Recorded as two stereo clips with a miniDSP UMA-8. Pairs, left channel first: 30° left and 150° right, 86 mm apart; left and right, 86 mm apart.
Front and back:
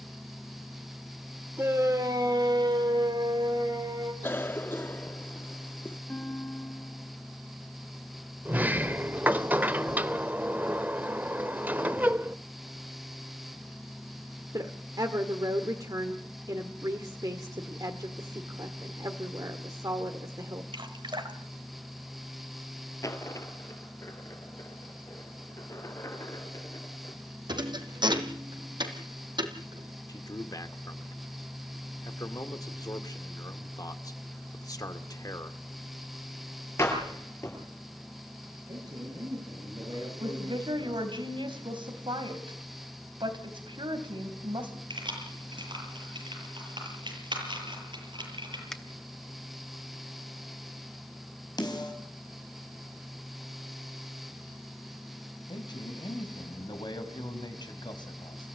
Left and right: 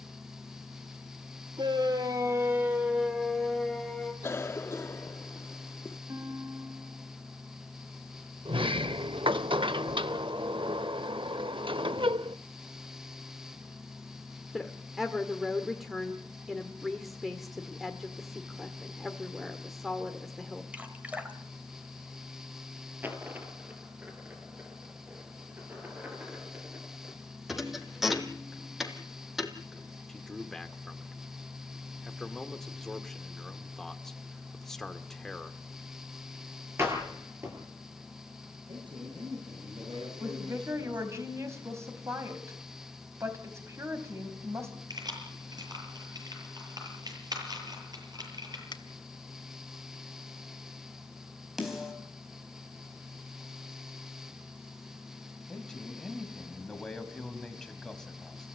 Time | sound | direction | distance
1.6 | a shout | 95° right | 1.5 m
4.2 | a cough | 70° left | 0.7 m
6.1 | a guitar | 40° right | 5 m
8.4 | a sliding door | 80° right | 0.6 m
14.5 | a woman speaking | 175° right | 1.6 m
20.7 | dripping | 165° right | 2.5 m
23.0 | a dropped coin | 20° right | 3 m
27.5 | a thud | 175° right | 2 m
30.1 | a man speaking | 5° left | 1.8 m
36.8 | a door slam | 30° right | 9.5 m
38.7 | a man speaking | 110° right | 8.5 m
40.2 | a woman speaking | 145° right | 4.5 m
44.9 | keys jangling | 130° right | 7.5 m
48.7 | a finger snap | 115° left | 2 m
51.6 | a snare drum | 5° right | 5 m
55.5 | a man speaking | 5° left | 3.5 m